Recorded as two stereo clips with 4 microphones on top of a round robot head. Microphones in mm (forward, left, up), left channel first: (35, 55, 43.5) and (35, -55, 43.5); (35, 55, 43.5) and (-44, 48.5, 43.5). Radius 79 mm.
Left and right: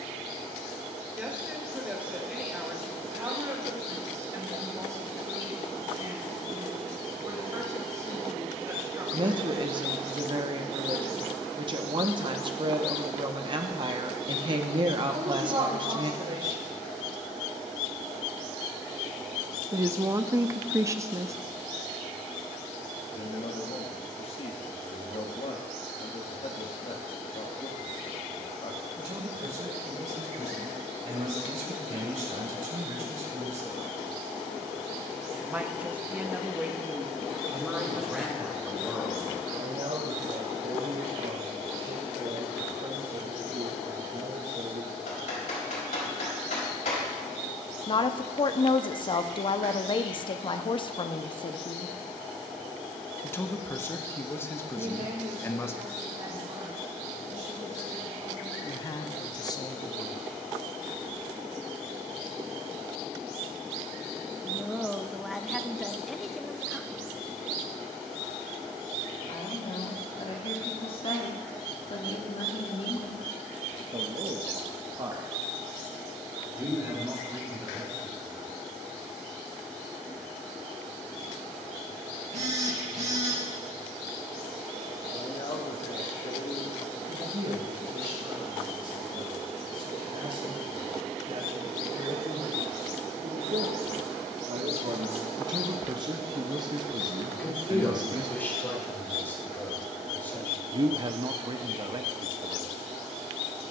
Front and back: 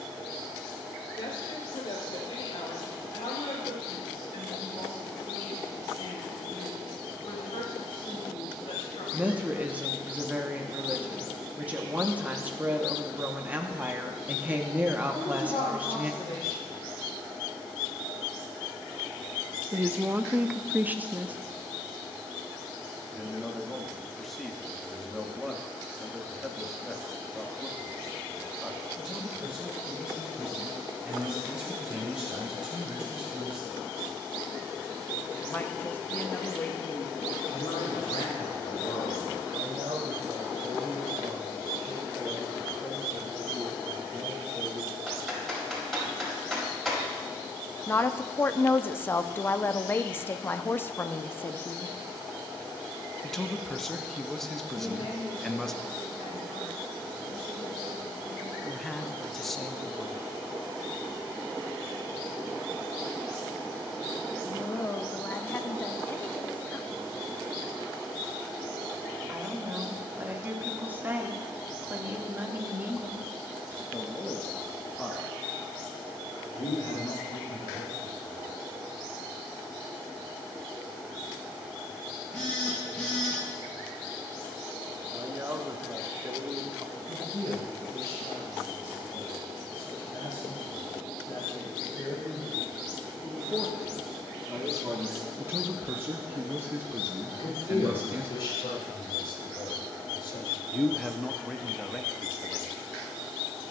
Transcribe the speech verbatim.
Mithraism was a variant religion, which at one time spread over the Roman Empire and came near outclassing Christianity. It is wanton capriciousness. And another one, perceive that there is no blood under the headless neck without blood. Until the person is previously imprisoned and no suggested venue stands between mistress and the slave. It might just be another way to move. The word is rampant in the world. And now that the holy trials take place, the strength of the truth is more fully tested. Not if the court knows itself do I let a lady stake my horse for me, said he. He told the purser he was his prisoner and must... You had but to say the word. No, the lad hadn't done anything of the kind. I don't know, but I hear people say Clay gave money in England. The Lord, huh? You have not taken care. I now reflect daily the idea of this strikingly surpassing that of every man before. I at once told the purser he was his prisoner and must this sharpness of such. You have not written directly to us.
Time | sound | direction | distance
1.2 | a woman speaking | 15° right | 3 m
3.0 | a woman speaking | 30° right | 4.5 m
9.1 | a woman speaking | 110° right | 0.9 m
15.1 | a woman speaking | 55° right | 4.5 m
19.7 | a woman speaking | 125° right | 0.5 m
23.1 | a man speaking | 95° left | 1.5 m
29.0 | a man speaking | 95° right | 4 m
35.3 | a woman speaking | 30° right | 1.0 m
37.5 | a man speaking | 5° right | 2.5 m
39.5 | a man speaking | 110° right | 3.5 m
45.1 | typing on a keyboard | 95° left | 5 m
47.9 | a woman speaking | 65° left | 0.7 m
53.2 | a man speaking | 85° left | 0.8 m
54.7 | a woman speaking | 85° right | 4.5 m
58.6 | a man speaking | 90° left | 0.8 m
64.4 | a woman speaking | straight ahead | 0.9 m
69.3 | a woman speaking | 120° left | 1.7 m
73.9 | a man speaking | 70° right | 1.0 m
76.5 | a man speaking | 25° right | 4.5 m
82.3 | a phone buzzing | 75° right | 3 m
85.1 | a man speaking | 130° left | 1.4 m
87.0 | a man speaking | 55° right | 5 m
93.2 | a man speaking | 90° right | 1.2 m
95.4 | a man speaking | 120° right | 0.7 m
97.3 | a man speaking | 20° left | 2.5 m
100.7 | a man speaking | 80° right | 0.7 m